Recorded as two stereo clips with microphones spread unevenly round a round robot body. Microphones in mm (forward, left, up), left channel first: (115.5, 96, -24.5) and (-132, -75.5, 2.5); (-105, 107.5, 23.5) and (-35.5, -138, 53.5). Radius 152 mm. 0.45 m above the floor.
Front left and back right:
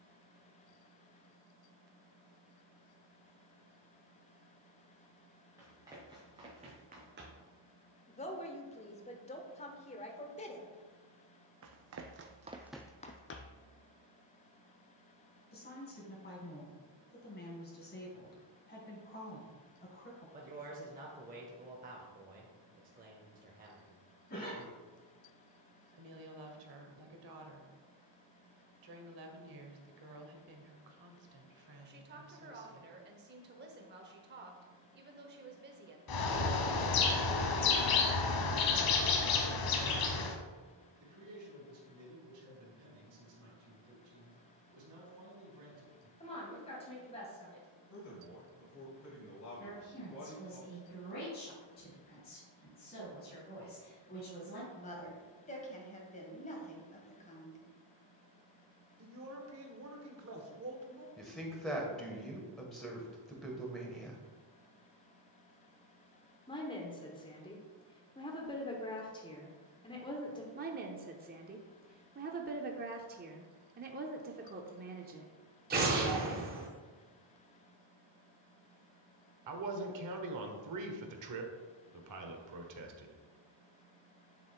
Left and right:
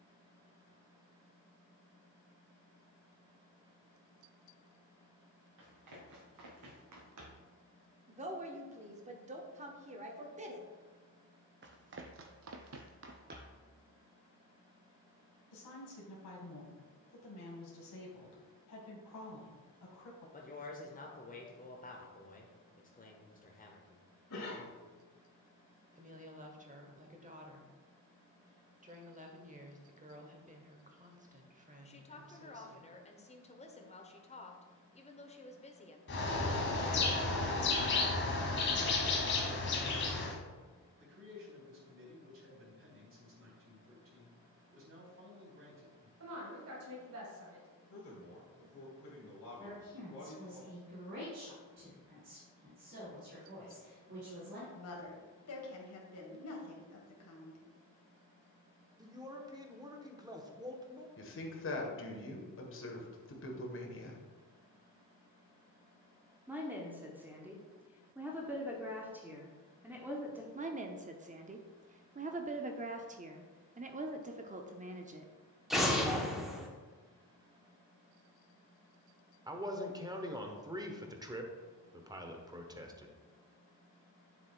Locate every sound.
5.6 s running footsteps: 65° right, 4 m; by 7.5 s 100° right, 1.8 m
8.1 s a woman speaking: 15° right, 1.0 m
11.6 s running footsteps: 120° right, 1.2 m; by 13.7 s 5° right, 1.1 m
15.5 s a woman speaking: 95° left, 2.5 m
20.3 s a man speaking: 150° left, 1.2 m
24.3 s a cough: 95° left, 2.5 m
25.9 s a woman speaking: 135° right, 1.6 m
31.9 s a woman speaking: 160° left, 1.4 m
36.1 s a bird: 50° left, 1.3 m
41.0 s a man speaking: 110° right, 4 m
46.2 s a woman speaking: 35° right, 2.5 m
47.9 s a man speaking: 75° left, 3 m
49.6 s a woman speaking: 25° right, 3.5 m
54.7 s a woman speaking: 100° left, 2 m
59.0 s a man speaking: 150° right, 1.4 m
61.2 s a woman speaking: 120° left, 1.8 m
66.5 s a woman speaking: 15° left, 1.1 m
70.5 s a woman speaking: 110° right, 0.8 m
75.7 s an explosion: 175° right, 1.3 m
79.5 s a man speaking: 150° right, 1.3 m